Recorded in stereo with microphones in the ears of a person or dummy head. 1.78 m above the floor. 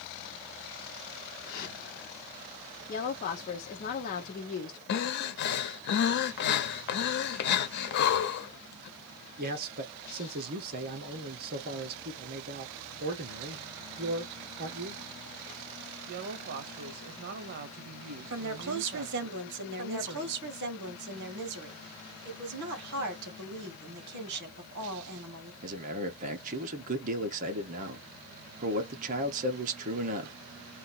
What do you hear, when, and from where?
1.4 s a whoosh: 50° left (ahead or behind), 1.8 m
2.9 s a woman speaking: 45° left (ahead or behind), 1.0 m
4.9 s breathing: 55° left (ahead or behind), 0.7 m
9.4 s a man speaking: 55° right (ahead or behind), 1.5 m
16.1 s a woman speaking: 55° right (ahead or behind), 0.7 m
18.3 s a woman speaking: 70° right (ahead or behind), 1.6 m
19.8 s a woman speaking: 60° right (ahead or behind), 2.5 m
25.6 s a man speaking: 50° right (ahead or behind), 1.4 m